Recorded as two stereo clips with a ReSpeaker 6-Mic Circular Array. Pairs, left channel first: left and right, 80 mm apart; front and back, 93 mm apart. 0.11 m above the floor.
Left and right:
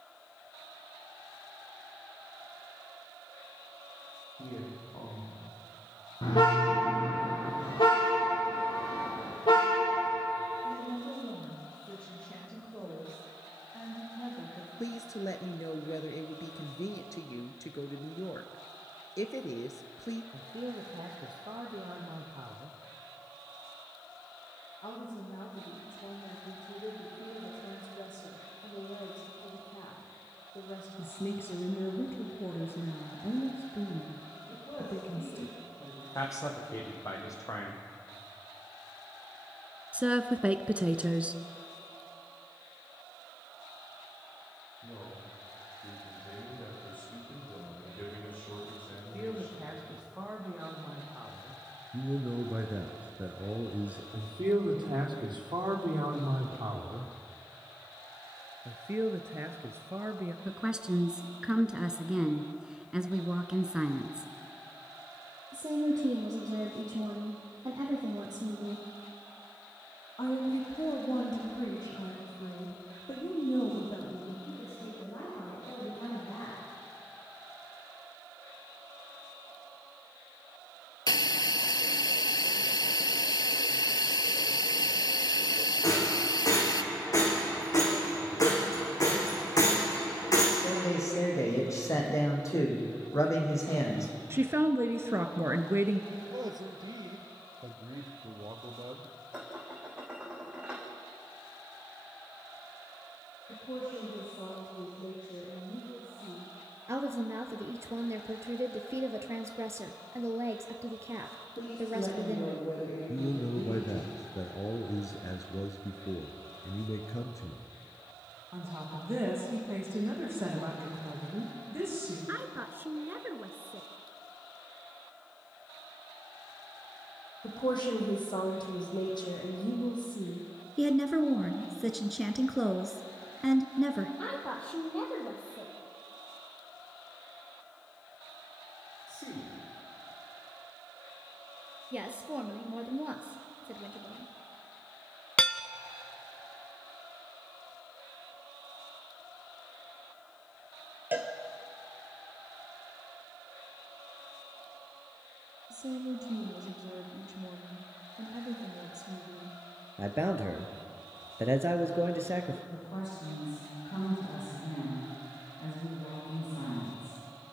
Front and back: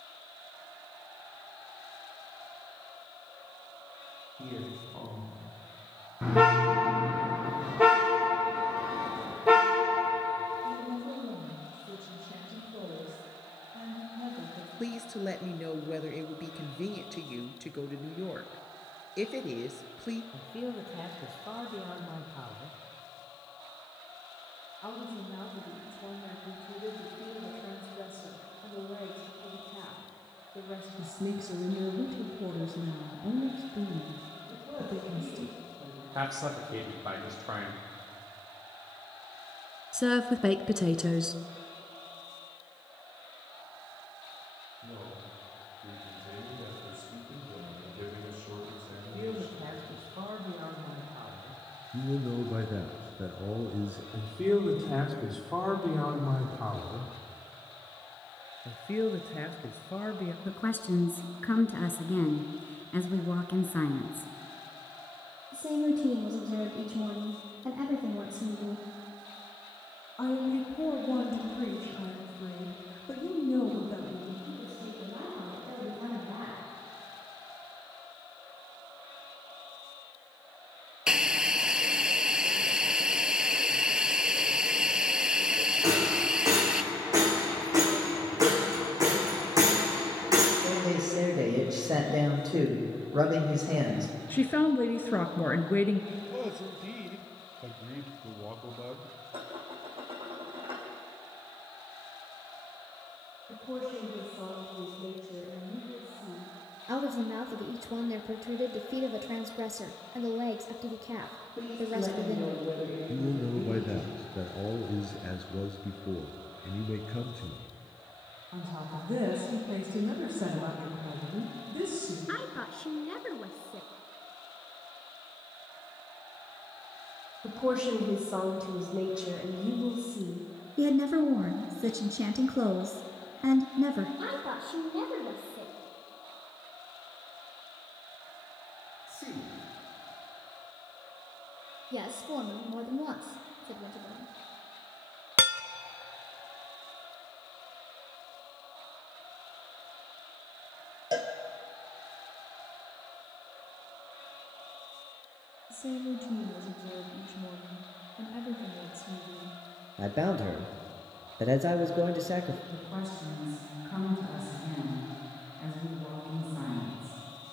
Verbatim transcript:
Please to let me know whether it would be convenient to you to go to New York. If it is, please... I feel the task is far beyond my power. How does he now be torn and repeated the feet of the transgressor and the legs of the calf? The rest of the snakes are in their winter quarters now, almost doomed, but they can still... Half suffocated by his triumph. Serve with baked potatoes. No, we continue after speaking them and giving a short examination. Feel the task is far beyond my power. You will know by that that all is. I feel the task is far beyond my power. I feel the task is far beyond. The questions come to us again as we walk in silence. The same routine was observed each morning, and everything went smoothly. I am the poor one to preach, I am afraid, but you know about me. You just take the light on every time of that. Lady Sergeyevich sat down too, rubbing his hands. She found Lady Throckmorton waiting. Was indeed agreed to walk about. Out of the mouth of each one there protruded the feet of a transgressor, and the legs up to the calf, the rest within them. You will know by that that all is as was before, and you may come to it. On top of this, he placed another set of underclothing. This suit. I thought she never was sick. Proportion his song to his nature, and you will see. He had never worn such enchanting clothes, and never. I thought she never was sick. See. Yes, formerly more than once, said Winterbourne. The same routine was observed each morning, and everything went smoothly. I bound her, but as I was going to sacrifice... The questions come to us again as we walk in silence.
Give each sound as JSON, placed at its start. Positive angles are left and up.
{"t": 4.4, "sound": "a man speaking", "azimuth_deg": 105, "distance_m": 7.0}
{"t": 6.2, "sound": "a car horn", "azimuth_deg": 105, "distance_m": 7.5}
{"t": 10.6, "sound": "a woman speaking", "azimuth_deg": 165, "distance_m": 10.0}
{"t": 14.8, "sound": "a woman speaking", "azimuth_deg": 85, "distance_m": 1.5}
{"t": 20.3, "sound": "a man speaking", "azimuth_deg": -90, "distance_m": 2.5}
{"t": 24.8, "sound": "a woman speaking", "azimuth_deg": 70, "distance_m": 8.0}
{"t": 31.0, "sound": "a woman speaking", "azimuth_deg": 140, "distance_m": 2.5}
{"t": 34.5, "sound": "a man speaking", "azimuth_deg": 135, "distance_m": 9.5}
{"t": 36.1, "sound": "a man speaking", "azimuth_deg": 135, "distance_m": 4.5}
{"t": 39.9, "sound": "a woman speaking", "azimuth_deg": -115, "distance_m": 1.0}
{"t": 44.8, "sound": "a man speaking", "azimuth_deg": 155, "distance_m": 7.5}
{"t": 48.9, "sound": "a man speaking", "azimuth_deg": -170, "distance_m": 6.0}
{"t": 51.9, "sound": "a man speaking", "azimuth_deg": -135, "distance_m": 1.6}
{"t": 54.1, "sound": "a man speaking", "azimuth_deg": -95, "distance_m": 3.5}
{"t": 58.6, "sound": "a man speaking", "azimuth_deg": -55, "distance_m": 1.4}
{"t": 60.5, "sound": "a woman speaking", "azimuth_deg": -25, "distance_m": 1.4}
{"t": 65.5, "sound": "a woman speaking", "azimuth_deg": -135, "distance_m": 3.5}
{"t": 70.2, "sound": "a woman speaking", "azimuth_deg": 60, "distance_m": 7.0}
{"t": 74.5, "sound": "a woman speaking", "azimuth_deg": 135, "distance_m": 9.5}
{"t": 81.1, "sound": "a hiss", "azimuth_deg": 100, "distance_m": 0.5}
{"t": 85.8, "sound": "a rattle", "azimuth_deg": 130, "distance_m": 8.0}
{"t": 90.6, "sound": "a man speaking", "azimuth_deg": 140, "distance_m": 5.0}
{"t": 94.3, "sound": "a woman speaking", "azimuth_deg": -55, "distance_m": 1.5}
{"t": 96.1, "sound": "a man speaking", "azimuth_deg": -100, "distance_m": 2.5}
{"t": 99.3, "sound": "dishes clattering", "azimuth_deg": -170, "distance_m": 5.0}
{"t": 103.5, "sound": "a woman speaking", "azimuth_deg": 85, "distance_m": 7.5}
{"t": 106.9, "sound": "a woman speaking", "azimuth_deg": -135, "distance_m": 2.0}
{"t": 111.6, "sound": "a woman speaking", "azimuth_deg": 75, "distance_m": 8.0}
{"t": 113.1, "sound": "a man speaking", "azimuth_deg": 80, "distance_m": 1.5}
{"t": 118.5, "sound": "a woman speaking", "azimuth_deg": -150, "distance_m": 6.5}
{"t": 122.3, "sound": "a woman speaking", "azimuth_deg": -70, "distance_m": 1.5}
{"t": 127.4, "sound": "a woman speaking", "azimuth_deg": 100, "distance_m": 4.5}
{"t": 130.8, "sound": "a woman speaking", "azimuth_deg": 180, "distance_m": 1.3}
{"t": 134.2, "sound": "a woman speaking", "azimuth_deg": 160, "distance_m": 4.0}
{"t": 139.1, "sound": "a man speaking", "azimuth_deg": 60, "distance_m": 7.5}
{"t": 141.9, "sound": "a woman speaking", "azimuth_deg": -160, "distance_m": 2.5}
{"t": 145.4, "sound": "dishes clattering", "azimuth_deg": 150, "distance_m": 0.8}
{"t": 151.1, "sound": "a cowbell", "azimuth_deg": -150, "distance_m": 2.5}
{"t": 155.7, "sound": "a woman speaking", "azimuth_deg": -65, "distance_m": 3.5}
{"t": 160.0, "sound": "a man speaking", "azimuth_deg": -140, "distance_m": 1.9}
{"t": 162.7, "sound": "a woman speaking", "azimuth_deg": 90, "distance_m": 8.5}